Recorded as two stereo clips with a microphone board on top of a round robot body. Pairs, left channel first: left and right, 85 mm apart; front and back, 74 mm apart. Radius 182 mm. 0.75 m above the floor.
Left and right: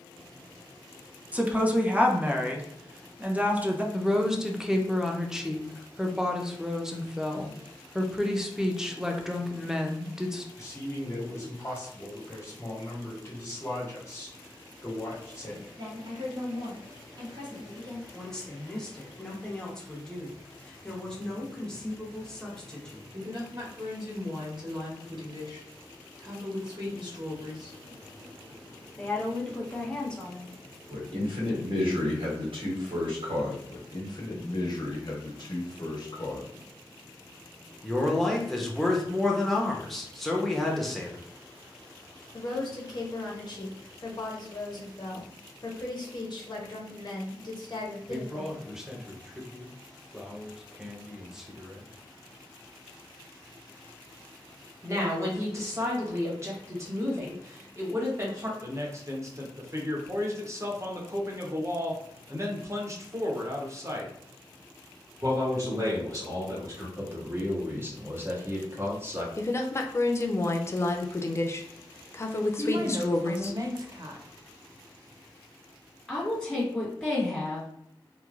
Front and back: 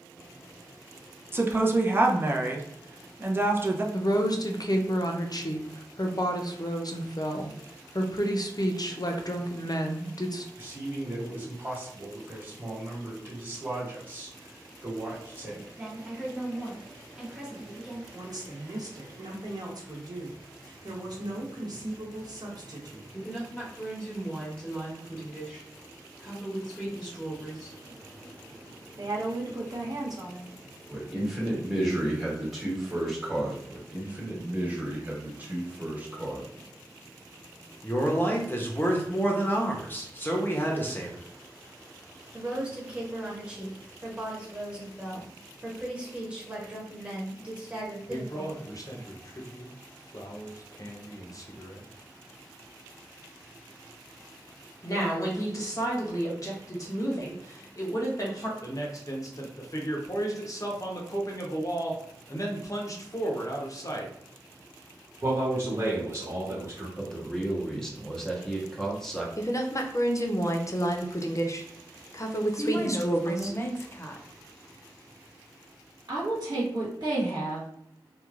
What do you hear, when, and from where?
1.3 s a woman speaking: 150° right, 0.7 m
3.9 s a woman speaking: 10° right, 0.6 m
10.6 s a man speaking: 130° left, 1.4 m
15.8 s a woman speaking: 100° right, 1.3 m
18.1 s a woman speaking: 170° left, 1.3 m
23.1 s a woman speaking: 80° right, 1.8 m
29.0 s a woman speaking: 165° left, 0.9 m
30.9 s a man speaking: 90° right, 1.6 m
33.7 s a man speaking: 115° left, 1.1 m
37.8 s a man speaking: 5° left, 0.9 m
42.3 s a woman speaking: 105° left, 1.1 m
48.1 s a man speaking: 10° right, 0.8 m
54.8 s a woman speaking: 35° right, 1.3 m
58.6 s a man speaking: 40° right, 0.9 m
65.2 s a man speaking: 130° right, 1.2 m
67.0 s a man speaking: 75° right, 1.0 m
69.4 s a woman speaking: 35° left, 0.6 m
72.6 s a woman speaking: 50° right, 0.7 m
76.1 s a woman speaking: 170° left, 1.5 m